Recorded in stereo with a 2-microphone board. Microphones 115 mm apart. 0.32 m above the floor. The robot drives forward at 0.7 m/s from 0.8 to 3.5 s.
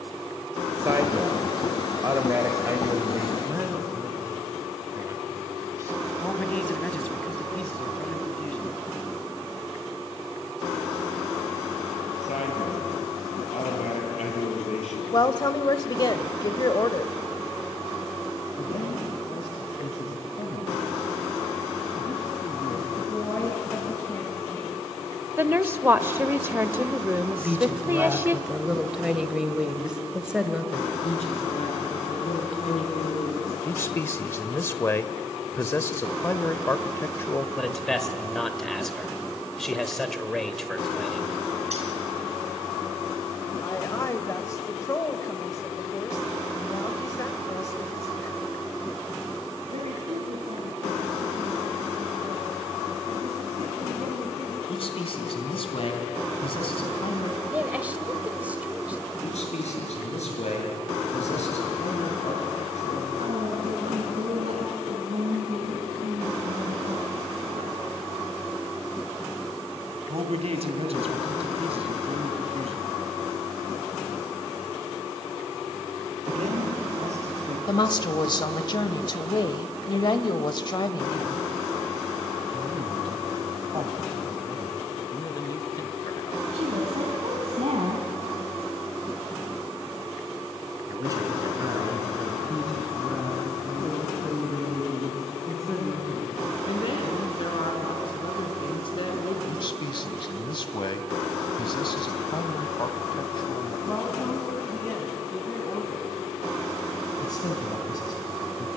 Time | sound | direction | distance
0.8 | a man speaking | 30° right (ahead or behind) | 1.7 m
3.4 | a man speaking | 25° right (ahead or behind) | 2 m
6.2 | a man speaking | 10° left (ahead or behind) | 2 m
12.2 | a man speaking | 80° left | 6.5 m
15.1 | a woman speaking | 35° left (ahead or behind) | 1.2 m
18.6 | a man speaking | 50° left (ahead or behind) | 9.5 m
23.0 | a woman speaking | 25° left (ahead or behind) | 5.5 m
25.4 | a woman speaking | 20° right (ahead or behind) | 0.9 m
27.4 | a woman speaking | 10° right (ahead or behind) | 1.5 m
30.9 | a woman speaking | 75° left (ahead or behind) | 4.5 m
33.6 | a man speaking | 20° left (ahead or behind) | 0.9 m
37.6 | a man speaking | 5° left (ahead or behind) | 1.5 m
41.7 | keys jangling | 75° right (ahead or behind) | 3.5 m
43.6 | a woman speaking | 25° left (ahead or behind) | 1.7 m
49.7 | a woman speaking | 80° right | 4.5 m
54.7 | a man speaking | 55° left (ahead or behind) | 3.5 m
57.4 | a woman speaking | 15° right (ahead or behind) | 1.4 m
59.2 | a man speaking | 75° left (ahead or behind) | 6.5 m
63.2 | a woman speaking | 70° right (ahead or behind) | 4.5 m
70.1 | a man speaking | 65° right (ahead or behind) | 2.5 m
76.3 | a man speaking | 80° right | 9 m
77.7 | a woman speaking | 40° left (ahead or behind) | 1.3 m
82.5 | a man speaking | 45° right (ahead or behind) | 2 m
85.1 | a man speaking | 35° left (ahead or behind) | 1.0 m
86.5 | a woman speaking | 65° right (ahead or behind) | 3 m
90.9 | a man speaking | 30° right (ahead or behind) | 4.5 m
92.4 | a woman speaking | centre (ahead or behind) | 4 m
96.7 | a woman speaking | 45° left (ahead or behind) | 3.5 m
99.5 | a man speaking | 45° left (ahead or behind) | 1.7 m
103.9 | a woman speaking | 20° left (ahead or behind) | 3 m
107.2 | a man speaking | 40° left (ahead or behind) | 1.9 m